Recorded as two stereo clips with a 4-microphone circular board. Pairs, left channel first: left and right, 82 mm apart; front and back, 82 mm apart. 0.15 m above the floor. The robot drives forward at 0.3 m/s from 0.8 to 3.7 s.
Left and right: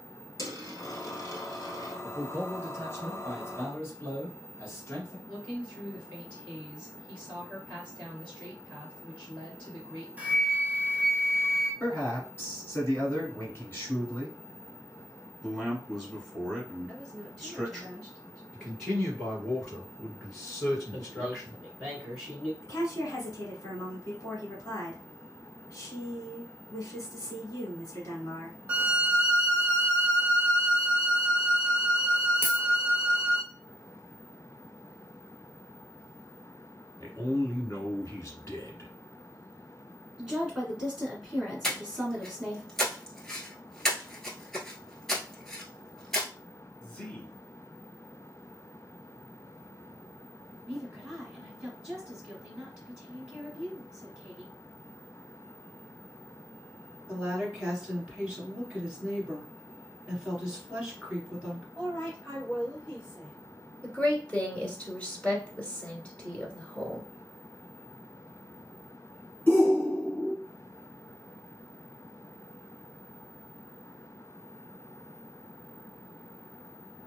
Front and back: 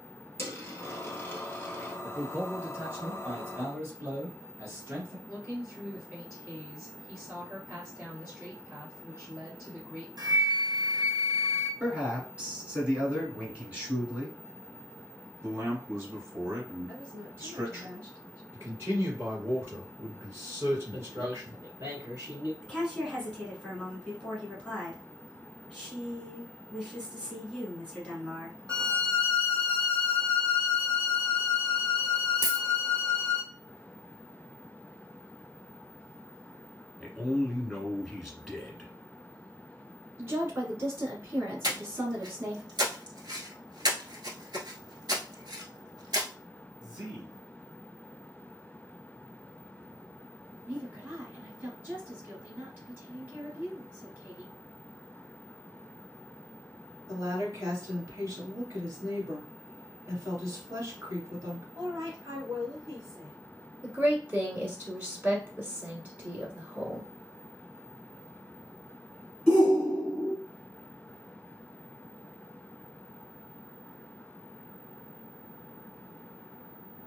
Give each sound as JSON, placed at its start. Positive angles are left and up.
{"t": 0.4, "sound": "a dropped coin", "azimuth_deg": 55, "distance_m": 1.6}
{"t": 2.0, "sound": "a man speaking", "azimuth_deg": 115, "distance_m": 1.5}
{"t": 5.3, "sound": "a woman speaking", "azimuth_deg": 150, "distance_m": 2.0}
{"t": 10.2, "sound": "a flute", "azimuth_deg": -155, "distance_m": 0.7}
{"t": 11.8, "sound": "a man speaking", "azimuth_deg": 120, "distance_m": 1.4}
{"t": 15.4, "sound": "a man speaking", "azimuth_deg": -175, "distance_m": 1.5}
{"t": 16.9, "sound": "a woman speaking", "azimuth_deg": -155, "distance_m": 2.0}
{"t": 18.5, "sound": "a man speaking", "azimuth_deg": 170, "distance_m": 2.0}
{"t": 20.9, "sound": "a man speaking", "azimuth_deg": 180, "distance_m": 1.7}
{"t": 22.6, "sound": "a woman speaking", "azimuth_deg": 95, "distance_m": 1.5}
{"t": 28.7, "sound": "a violin", "azimuth_deg": -155, "distance_m": 0.9}
{"t": 32.4, "sound": "a dropped coin", "azimuth_deg": 155, "distance_m": 1.8}
{"t": 37.0, "sound": "a man speaking", "azimuth_deg": 95, "distance_m": 1.3}
{"t": 40.2, "sound": "a woman speaking", "azimuth_deg": -165, "distance_m": 1.4}
{"t": 41.6, "sound": "breathing", "azimuth_deg": 175, "distance_m": 0.9}
{"t": 46.8, "sound": "a man speaking", "azimuth_deg": 150, "distance_m": 1.3}
{"t": 50.6, "sound": "a woman speaking", "azimuth_deg": -165, "distance_m": 1.8}
{"t": 57.1, "sound": "a woman speaking", "azimuth_deg": -165, "distance_m": 1.6}
{"t": 61.8, "sound": "a woman speaking", "azimuth_deg": 160, "distance_m": 1.8}
{"t": 63.8, "sound": "a woman speaking", "azimuth_deg": 150, "distance_m": 1.1}
{"t": 69.5, "sound": "a shout", "azimuth_deg": 100, "distance_m": 1.7}